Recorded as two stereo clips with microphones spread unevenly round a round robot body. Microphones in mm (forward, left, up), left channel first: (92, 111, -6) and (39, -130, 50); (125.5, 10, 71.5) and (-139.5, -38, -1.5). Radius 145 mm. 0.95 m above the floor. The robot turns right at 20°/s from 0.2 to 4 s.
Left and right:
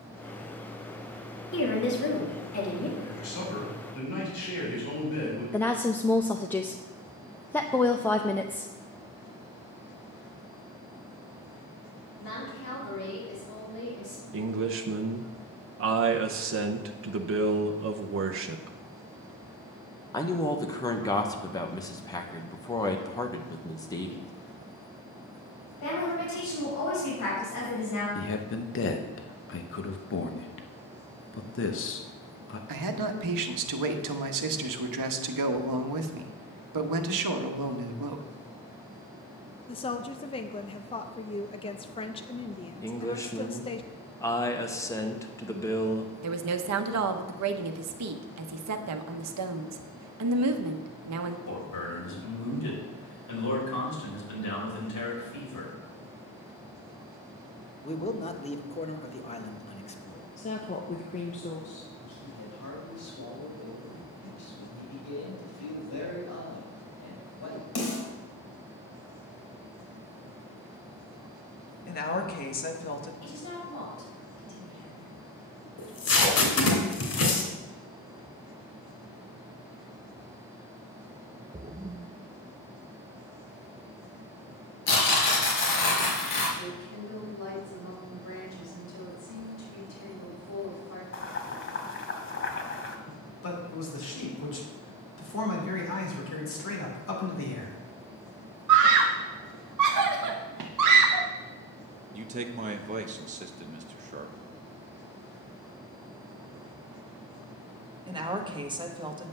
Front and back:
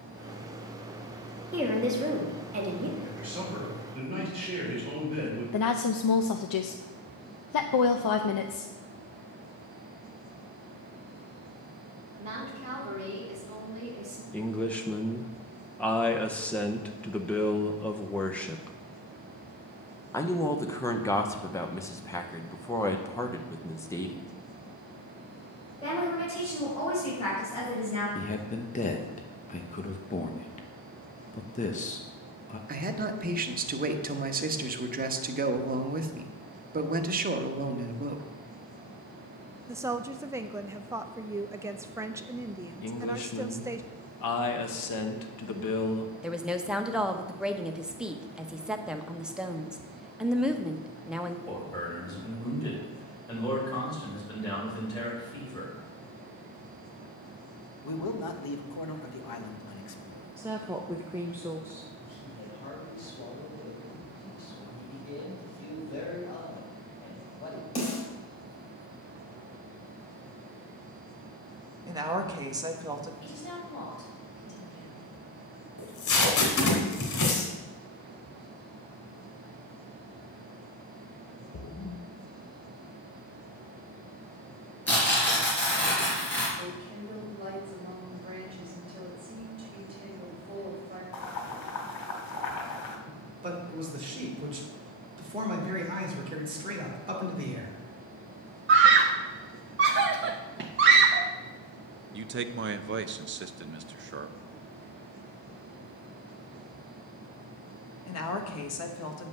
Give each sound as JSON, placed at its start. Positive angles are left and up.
{"t": 1.5, "sound": "a woman speaking", "azimuth_deg": 110, "distance_m": 2.0}
{"t": 3.0, "sound": "a man speaking", "azimuth_deg": 105, "distance_m": 4.0}
{"t": 5.5, "sound": "a woman speaking", "azimuth_deg": 0, "distance_m": 0.7}
{"t": 12.2, "sound": "a woman speaking", "azimuth_deg": 125, "distance_m": 2.5}
{"t": 14.3, "sound": "a man speaking", "azimuth_deg": -90, "distance_m": 0.7}
{"t": 20.1, "sound": "a man speaking", "azimuth_deg": 105, "distance_m": 1.0}
{"t": 25.8, "sound": "a woman speaking", "azimuth_deg": 85, "distance_m": 4.0}
{"t": 28.1, "sound": "a man speaking", "azimuth_deg": 80, "distance_m": 0.9}
{"t": 32.7, "sound": "a man speaking", "azimuth_deg": -115, "distance_m": 1.1}
{"t": 39.7, "sound": "a woman speaking", "azimuth_deg": 125, "distance_m": 0.5}
{"t": 42.8, "sound": "a man speaking", "azimuth_deg": 10, "distance_m": 1.3}
{"t": 46.2, "sound": "a woman speaking", "azimuth_deg": -95, "distance_m": 1.0}
{"t": 51.5, "sound": "a man speaking", "azimuth_deg": 90, "distance_m": 4.0}
{"t": 57.8, "sound": "a man speaking", "azimuth_deg": 25, "distance_m": 1.3}
{"t": 60.4, "sound": "a woman speaking", "azimuth_deg": 120, "distance_m": 0.7}
{"t": 62.0, "sound": "a man speaking", "azimuth_deg": 70, "distance_m": 5.0}
{"t": 67.8, "sound": "a snare drum", "azimuth_deg": 80, "distance_m": 4.0}
{"t": 71.9, "sound": "a woman speaking", "azimuth_deg": 120, "distance_m": 1.2}
{"t": 73.2, "sound": "a woman speaking", "azimuth_deg": 80, "distance_m": 5.5}
{"t": 75.8, "sound": "tape being pulled", "azimuth_deg": 50, "distance_m": 3.0}
{"t": 81.5, "sound": "a splash", "azimuth_deg": -30, "distance_m": 0.7}
{"t": 84.9, "sound": "tearing paper", "azimuth_deg": 90, "distance_m": 4.0}
{"t": 86.6, "sound": "a woman speaking", "azimuth_deg": 120, "distance_m": 5.0}
{"t": 91.1, "sound": "boiling", "azimuth_deg": 35, "distance_m": 2.0}
{"t": 93.1, "sound": "a man speaking", "azimuth_deg": 120, "distance_m": 2.5}
{"t": 98.7, "sound": "a scream", "azimuth_deg": -130, "distance_m": 0.7}
{"t": 102.1, "sound": "a man speaking", "azimuth_deg": -170, "distance_m": 0.7}
{"t": 108.1, "sound": "a woman speaking", "azimuth_deg": -25, "distance_m": 1.5}